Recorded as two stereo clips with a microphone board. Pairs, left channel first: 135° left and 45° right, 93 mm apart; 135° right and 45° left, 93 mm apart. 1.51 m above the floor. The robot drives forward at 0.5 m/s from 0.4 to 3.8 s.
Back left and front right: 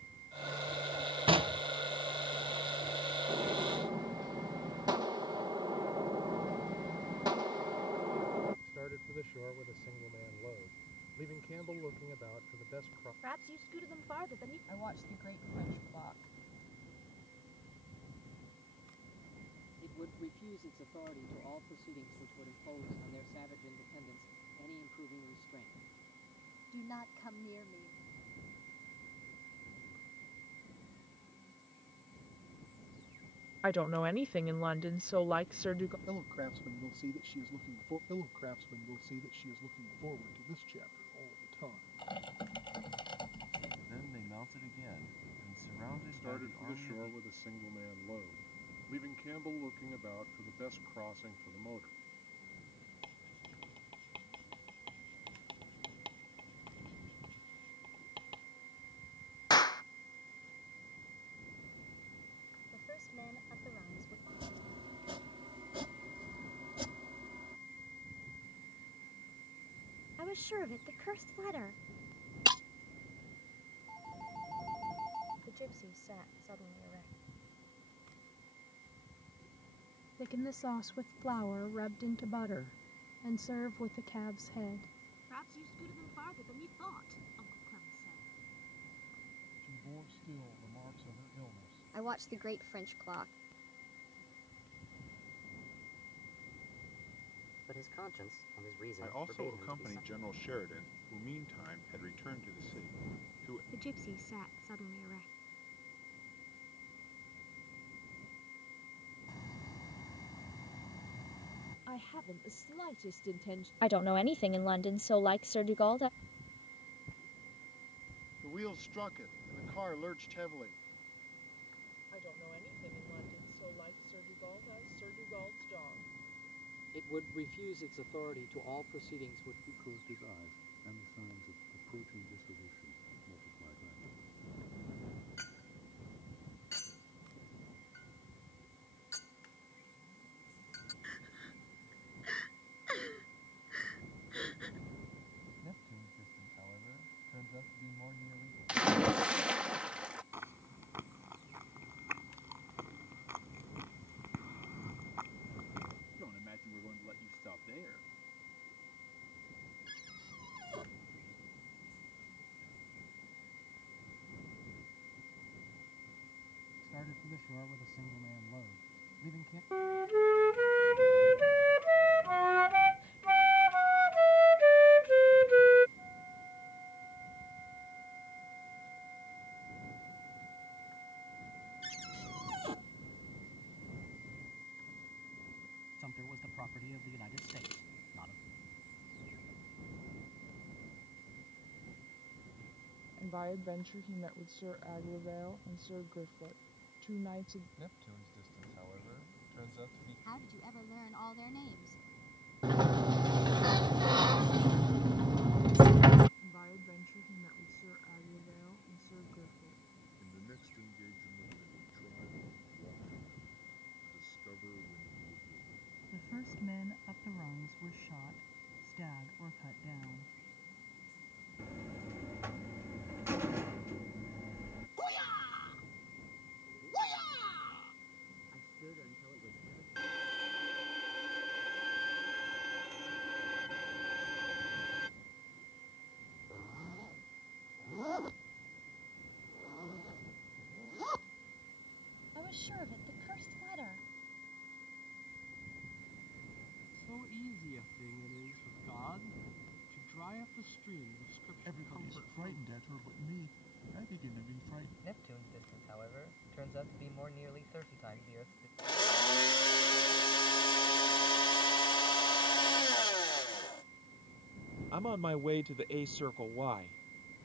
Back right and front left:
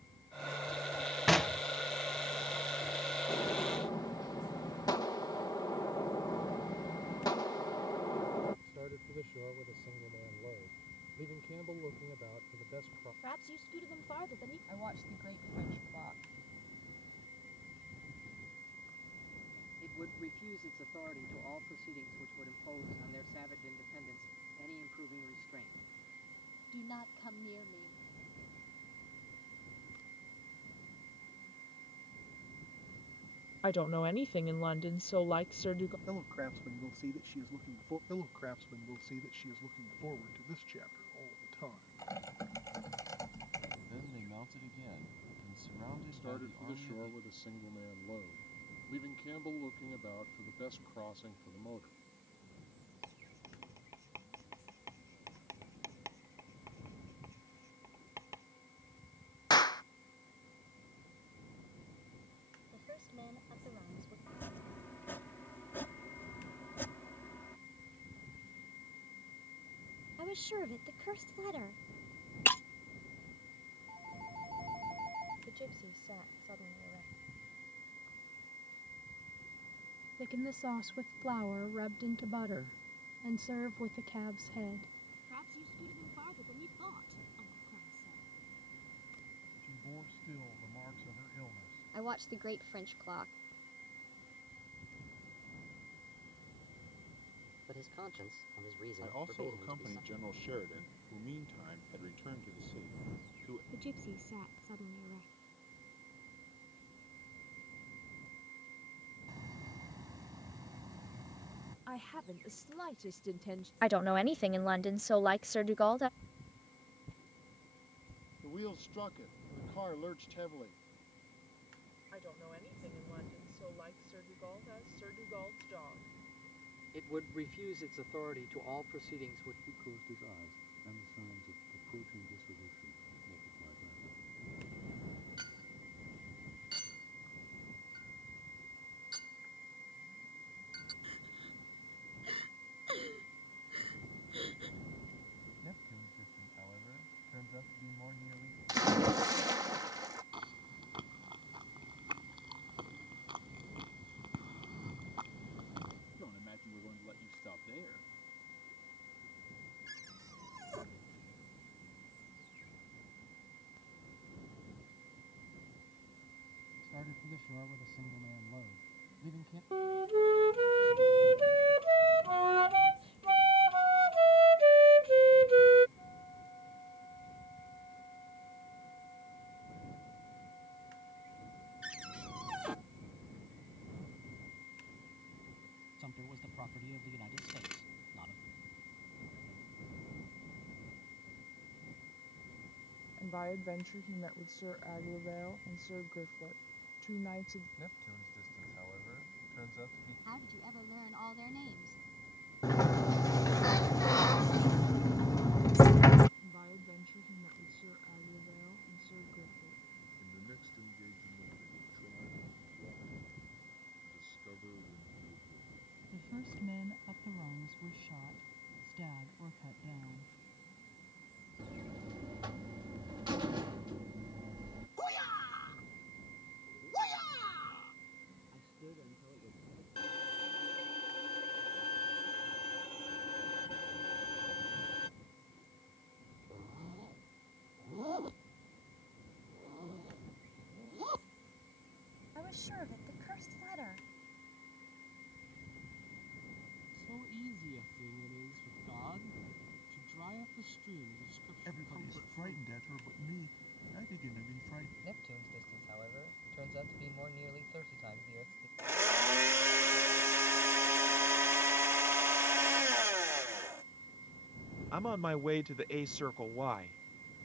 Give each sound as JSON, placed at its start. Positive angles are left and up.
{"t": 1.3, "sound": "knocking", "azimuth_deg": -45}
{"t": 3.3, "sound": "a gunshot", "azimuth_deg": -80}
{"t": 8.7, "sound": "a man speaking", "azimuth_deg": 35}
{"t": 13.2, "sound": "a woman speaking", "azimuth_deg": -115}
{"t": 14.7, "sound": "a woman speaking", "azimuth_deg": 85}
{"t": 19.8, "sound": "a man speaking", "azimuth_deg": 145}
{"t": 26.7, "sound": "a woman speaking", "azimuth_deg": -170}
{"t": 33.6, "sound": "a woman speaking", "azimuth_deg": -120}
{"t": 36.1, "sound": "a man speaking", "azimuth_deg": -15}
{"t": 38.1, "sound": "a man speaking", "azimuth_deg": -50}
{"t": 42.0, "sound": "typing on a keyboard", "azimuth_deg": 170}
{"t": 43.9, "sound": "a man speaking", "azimuth_deg": 20}
{"t": 46.1, "sound": "a man speaking", "azimuth_deg": -105}
{"t": 53.0, "sound": "writing", "azimuth_deg": -15}
{"t": 59.5, "sound": "a clap", "azimuth_deg": 180}
{"t": 62.7, "sound": "a woman speaking", "azimuth_deg": 80}
{"t": 64.3, "sound": "chopping", "azimuth_deg": -65}
{"t": 70.2, "sound": "a woman speaking", "azimuth_deg": 25}
{"t": 72.5, "sound": "breaking glass", "azimuth_deg": -75}
{"t": 73.9, "sound": "a phone ringing", "azimuth_deg": 50}
{"t": 75.5, "sound": "a woman speaking", "azimuth_deg": 10}
{"t": 80.2, "sound": "a woman speaking", "azimuth_deg": 85}
{"t": 85.3, "sound": "a woman speaking", "azimuth_deg": 55}
{"t": 89.6, "sound": "a man speaking", "azimuth_deg": -65}
{"t": 91.9, "sound": "a woman speaking", "azimuth_deg": 5}
{"t": 97.7, "sound": "a man speaking", "azimuth_deg": 75}
{"t": 99.0, "sound": "a man speaking", "azimuth_deg": 60}
{"t": 103.7, "sound": "a woman speaking", "azimuth_deg": 50}
{"t": 109.3, "sound": "a hiss", "azimuth_deg": 90}
{"t": 111.9, "sound": "a woman speaking", "azimuth_deg": 140}
{"t": 113.8, "sound": "a woman speaking", "azimuth_deg": 135}
{"t": 116.2, "sound": "a whoosh", "azimuth_deg": 25}
{"t": 118.4, "sound": "a man speaking", "azimuth_deg": -140}
{"t": 122.1, "sound": "a woman speaking", "azimuth_deg": 125}
{"t": 126.9, "sound": "a man speaking", "azimuth_deg": 125}
{"t": 129.7, "sound": "a man speaking", "azimuth_deg": 5}
{"t": 135.4, "sound": "a clink", "azimuth_deg": 80}
{"t": 141.0, "sound": "crying", "azimuth_deg": 55}
{"t": 145.6, "sound": "a man speaking", "azimuth_deg": -10}
{"t": 148.7, "sound": "a splash", "azimuth_deg": 30}
{"t": 150.3, "sound": "chewing", "azimuth_deg": 20}
{"t": 156.2, "sound": "a man speaking", "azimuth_deg": -105}
{"t": 159.9, "sound": "a cupboard door", "azimuth_deg": -10}
{"t": 166.8, "sound": "a man speaking", "azimuth_deg": 80}
{"t": 169.7, "sound": "a flute", "azimuth_deg": 30}
{"t": 176.0, "sound": "a flute", "azimuth_deg": -105}
{"t": 181.8, "sound": "a cupboard door", "azimuth_deg": -30}
{"t": 186.0, "sound": "a man speaking", "azimuth_deg": 20}
{"t": 187.4, "sound": "a crack", "azimuth_deg": 125}
{"t": 193.2, "sound": "a woman speaking", "azimuth_deg": -80}
{"t": 197.8, "sound": "a man speaking", "azimuth_deg": -80}
{"t": 200.2, "sound": "a woman speaking", "azimuth_deg": 90}
{"t": 202.6, "sound": "a sliding door", "azimuth_deg": -85}
{"t": 206.4, "sound": "a woman speaking", "azimuth_deg": 75}
{"t": 210.2, "sound": "a man speaking", "azimuth_deg": 85}
{"t": 216.1, "sound": "a woman speaking", "azimuth_deg": 20}
{"t": 221.6, "sound": "a buzzer", "azimuth_deg": 15}
{"t": 225.0, "sound": "a shout", "azimuth_deg": 175}
{"t": 228.5, "sound": "a man speaking", "azimuth_deg": 20}
{"t": 230.0, "sound": "a violin", "azimuth_deg": -135}
{"t": 236.5, "sound": "a zipper", "azimuth_deg": 45}
{"t": 242.3, "sound": "a woman speaking", "azimuth_deg": -10}
{"t": 246.9, "sound": "a man speaking", "azimuth_deg": 60}
{"t": 251.7, "sound": "a man speaking", "azimuth_deg": -85}
{"t": 255.0, "sound": "a man speaking", "azimuth_deg": 65}
{"t": 258.8, "sound": "a blender", "azimuth_deg": 105}
{"t": 264.9, "sound": "a man speaking", "azimuth_deg": -35}